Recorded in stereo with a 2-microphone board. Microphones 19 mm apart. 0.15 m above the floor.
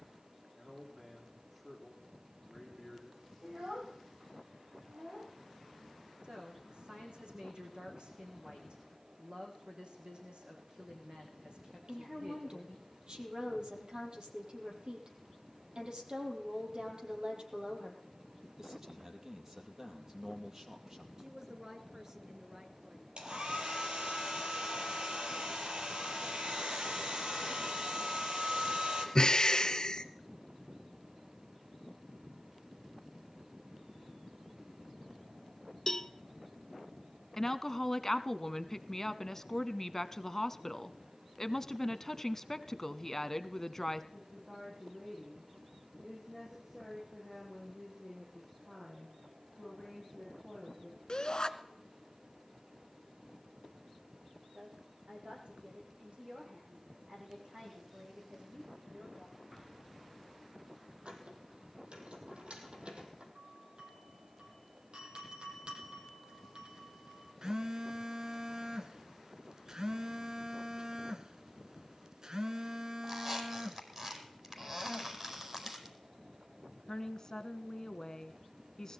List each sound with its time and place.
0.6 s a man speaking: 5° right (ahead or behind), 7.5 m
3.4 s a child speaking: 65° right (ahead or behind), 5 m
6.2 s a woman speaking: 70° right (ahead or behind), 8 m
11.9 s a woman speaking: 60° right (ahead or behind), 5.5 m
18.6 s a man speaking: 30° right (ahead or behind), 4.5 m
21.2 s a woman speaking: 30° right (ahead or behind), 3 m
23.2 s a hair dryer: 70° right (ahead or behind), 5 m
29.1 s breathing: 45° left (ahead or behind), 0.9 m
35.9 s a cowbell: 15° left (ahead or behind), 0.8 m
37.4 s a woman speaking: 20° left (ahead or behind), 1.1 m
44.1 s a woman speaking: 20° right (ahead or behind), 8.5 m
51.1 s a shout: 40° left (ahead or behind), 2 m
54.5 s a woman speaking: 80° right, 9 m
59.5 s an explosion: 40° right (ahead or behind), 8 m
61.0 s a squeak: 75° right (ahead or behind), 4.5 m
63.4 s a doorbell: 65° right (ahead or behind), 7 m
67.4 s a phone buzzing: 40° right (ahead or behind), 1.2 m
73.0 s a squeak: 25° right (ahead or behind), 4.5 m
76.9 s a woman speaking: 35° left (ahead or behind), 1.7 m